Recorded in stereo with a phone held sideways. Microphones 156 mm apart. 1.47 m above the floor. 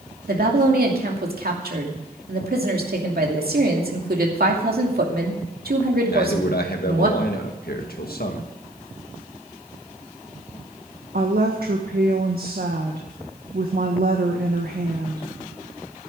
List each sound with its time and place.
0.3 s a woman speaking: 80° right, 2.5 m
6.1 s a man speaking: 90° left, 1.8 m
11.1 s a woman speaking: 85° right, 1.5 m